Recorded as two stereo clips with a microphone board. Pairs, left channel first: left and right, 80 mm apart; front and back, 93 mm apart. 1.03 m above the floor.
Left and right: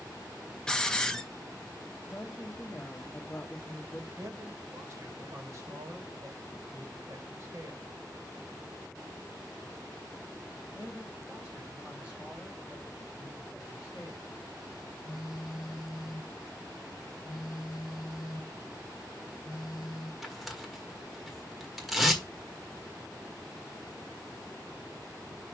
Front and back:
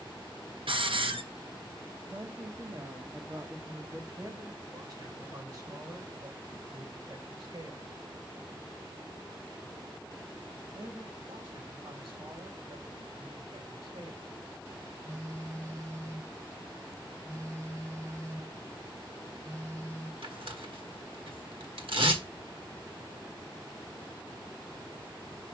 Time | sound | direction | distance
0.7 | a hiss | 170° left | 0.8 m
2.1 | a woman speaking | 150° left | 1.2 m
4.2 | a man speaking | 140° right | 4.5 m
10.7 | a man speaking | 170° right | 4.5 m
15.0 | a phone buzzing | 125° left | 1.3 m
20.2 | tearing paper | straight behind | 1.5 m